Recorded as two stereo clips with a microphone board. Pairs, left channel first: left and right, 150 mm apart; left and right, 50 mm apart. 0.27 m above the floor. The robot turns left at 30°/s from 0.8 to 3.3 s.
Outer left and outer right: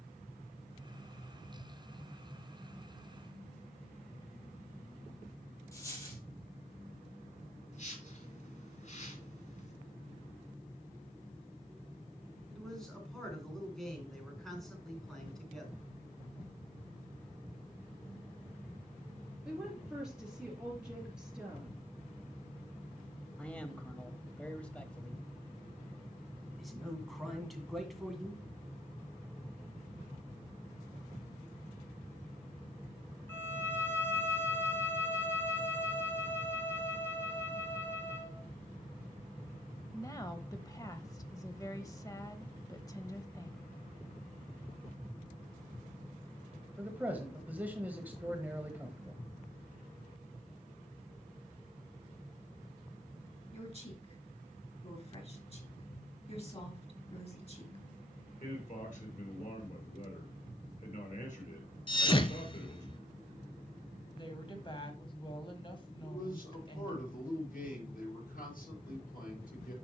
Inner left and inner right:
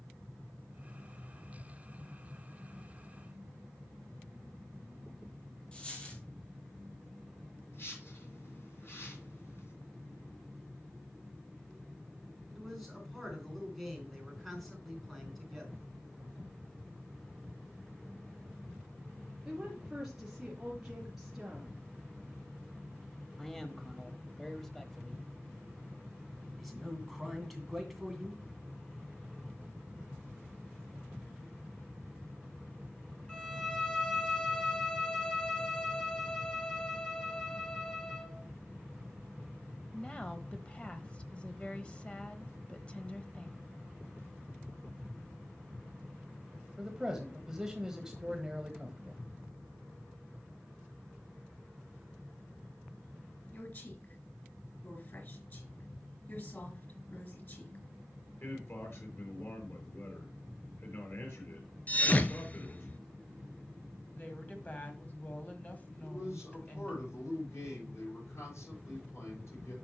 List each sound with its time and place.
5.7 s a dropped coin: 20° left (ahead or behind), 3 m
7.7 s a whoosh: 55° left (ahead or behind), 3 m
12.5 s a man speaking: 5° left (ahead or behind), 3.5 m
19.4 s a woman speaking: 5° right (ahead or behind), 4 m
23.4 s a man speaking: 10° left (ahead or behind), 1.1 m
26.6 s a man speaking: centre (ahead or behind), 2 m
33.3 s a violin: 15° left (ahead or behind), 1.2 m
39.9 s a woman speaking: 25° left (ahead or behind), 0.9 m
46.8 s a man speaking: 10° right (ahead or behind), 1.2 m
53.5 s a woman speaking: 40° left (ahead or behind), 4 m
58.4 s a man speaking: 60° left (ahead or behind), 5.5 m
61.9 s a thud: 35° left (ahead or behind), 0.8 m
64.2 s a woman speaking: 35° left (ahead or behind), 1.9 m
66.0 s a man speaking: 70° left (ahead or behind), 5.5 m